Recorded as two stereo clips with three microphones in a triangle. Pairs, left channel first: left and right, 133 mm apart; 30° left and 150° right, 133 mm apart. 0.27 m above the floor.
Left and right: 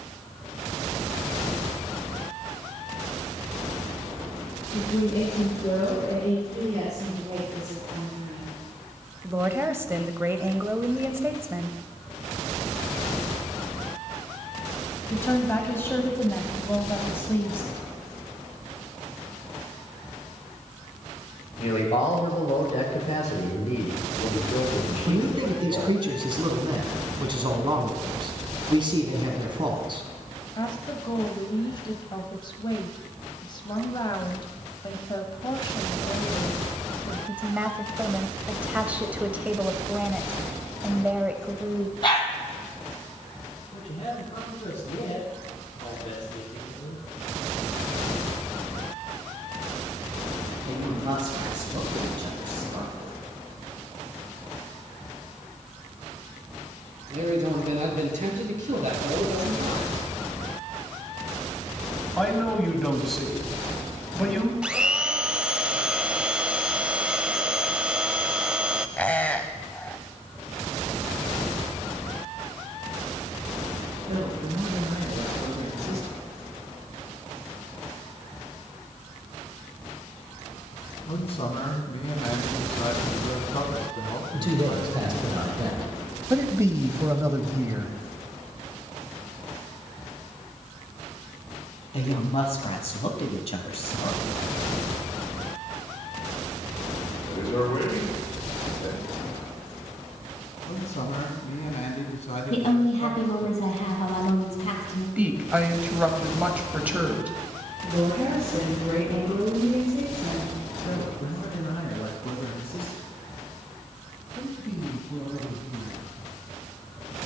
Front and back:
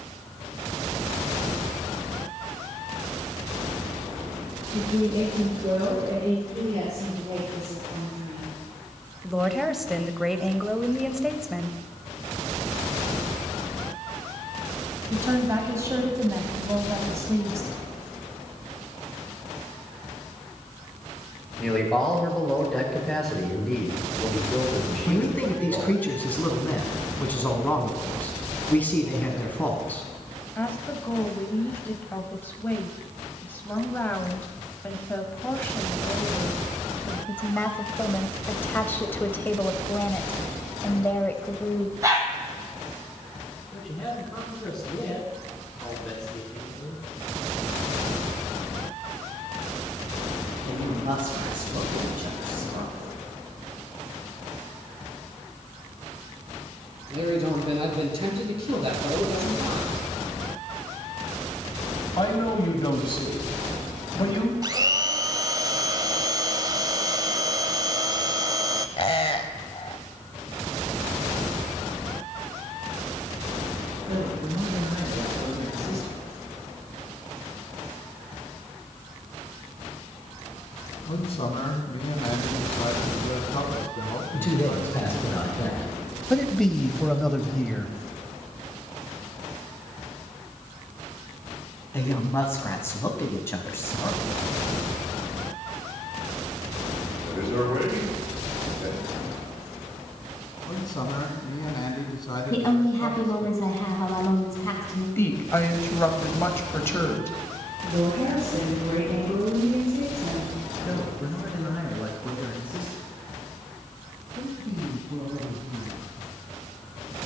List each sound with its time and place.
4.7 s a woman speaking: 155° left, 3.5 m
6.5 s a woman speaking: 115° right, 4.5 m
9.2 s a woman speaking: 65° right, 0.9 m
15.1 s a woman speaking: 155° left, 1.2 m
21.6 s a man speaking: 120° left, 4.5 m
25.1 s a man speaking: 45° right, 1.9 m
30.6 s a woman speaking: 95° left, 1.1 m
37.3 s a woman speaking: 25° right, 0.9 m
42.0 s a dog barking: 145° left, 2.5 m
43.7 s a man speaking: 115° left, 2.5 m
50.6 s a woman speaking: 145° right, 6 m
57.1 s a man speaking: 110° right, 4 m
62.2 s a man speaking: straight ahead, 1.9 m
64.6 s a blender: 165° right, 0.5 m
69.0 s a squeak: 15° left, 0.7 m
74.1 s a man speaking: 120° right, 5.5 m
81.1 s a man speaking: 60° left, 2 m
84.3 s a man speaking: 40° right, 3.5 m
86.3 s a man speaking: 55° right, 1.0 m
91.9 s a woman speaking: 95° left, 1.6 m
97.2 s a man speaking: 145° left, 6 m
100.7 s a man speaking: 85° left, 1.8 m
102.5 s a woman speaking: 90° left, 2.5 m
105.2 s a woman speaking: 25° right, 1.3 m
107.8 s a woman speaking: 145° right, 5.5 m
110.8 s a man speaking: 130° left, 3 m
114.3 s a man speaking: straight behind, 2.0 m